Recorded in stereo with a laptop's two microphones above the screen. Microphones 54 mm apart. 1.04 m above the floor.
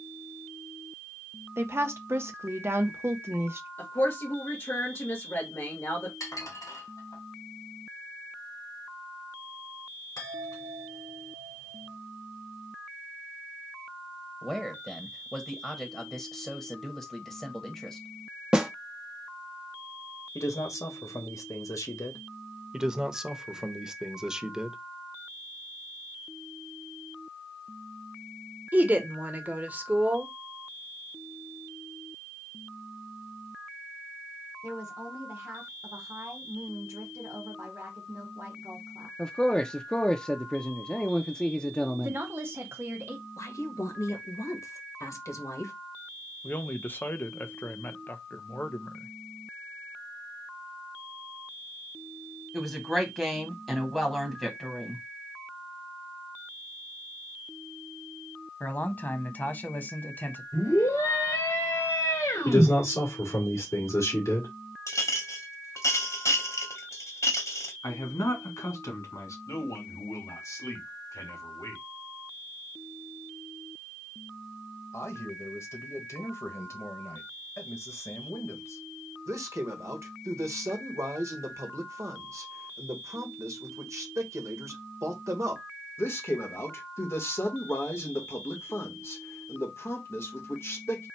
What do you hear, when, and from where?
1.6 s a woman speaking: 50° right (ahead or behind), 0.6 m
3.8 s a woman speaking: 55° left (ahead or behind), 1.4 m
6.2 s dishes clattering: 85° left, 2.5 m
10.2 s a chime: 75° left (ahead or behind), 3 m
14.4 s a man speaking: centre (ahead or behind), 1.1 m
18.5 s a snare drum: 15° right (ahead or behind), 0.6 m
20.4 s a man speaking: 75° left (ahead or behind), 1.3 m
22.7 s a man speaking: 10° right (ahead or behind), 0.8 m
28.7 s a woman speaking: 30° right (ahead or behind), 1.0 m
34.6 s a woman speaking: 45° right (ahead or behind), 1.3 m
39.2 s a man speaking: 15° left (ahead or behind), 0.5 m
42.0 s a woman speaking: 45° right (ahead or behind), 1.1 m
43.4 s a woman speaking: 75° left (ahead or behind), 1.4 m
46.4 s a man speaking: 35° left (ahead or behind), 0.5 m
52.5 s a woman speaking: centre (ahead or behind), 1.0 m
58.6 s a man speaking: 35° left (ahead or behind), 0.9 m
60.5 s a scream: 75° left (ahead or behind), 3 m
62.5 s a man speaking: 60° left (ahead or behind), 2.5 m
64.9 s a clink: 65° left (ahead or behind), 1.3 m
67.8 s a man speaking: 75° left (ahead or behind), 1.8 m
69.5 s a man speaking: 90° left, 2.5 m
74.9 s a man speaking: 60° left (ahead or behind), 1.5 m
79.3 s a man speaking: 60° right (ahead or behind), 1.1 m
86.0 s a man speaking: 50° left (ahead or behind), 1.3 m